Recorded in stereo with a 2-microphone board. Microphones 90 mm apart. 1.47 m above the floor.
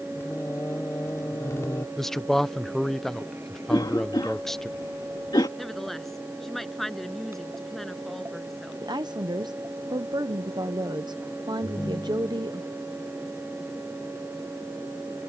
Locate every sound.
0.2 s singing: 35° left (ahead or behind)
2.0 s a man speaking: 5° left (ahead or behind)
3.7 s a cough: 55° left (ahead or behind)
5.6 s a woman speaking: centre (ahead or behind)
8.8 s a woman speaking: 55° right (ahead or behind)
11.6 s a ringtone: 40° left (ahead or behind)